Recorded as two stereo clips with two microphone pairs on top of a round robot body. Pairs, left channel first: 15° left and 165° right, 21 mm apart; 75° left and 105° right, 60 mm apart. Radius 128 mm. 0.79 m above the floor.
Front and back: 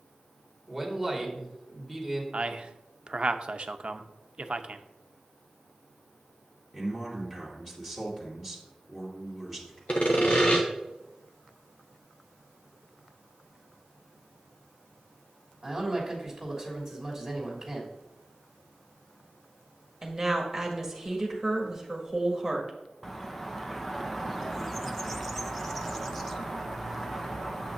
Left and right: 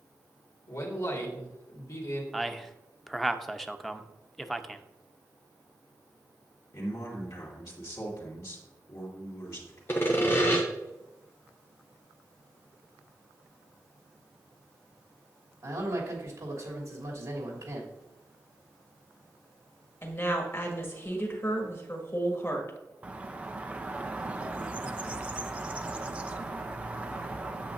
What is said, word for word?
When light beat in... I... perhaps I shall come, if I can. In modern times, the sultans, or rulers... I honor my country's public servants as much as anyone can. And now Agnes hated her with her whole heart.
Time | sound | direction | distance
0.7 | a man speaking | 105° left | 2 m
2.3 | a man speaking | 170° left | 0.7 m
6.7 | a man speaking | 95° left | 2.5 m
9.9 | sawing | 25° left | 0.8 m
15.6 | a man speaking | 90° right | 3 m
20.0 | a woman speaking | 125° left | 1.6 m
23.0 | a bird | 60° right | 0.7 m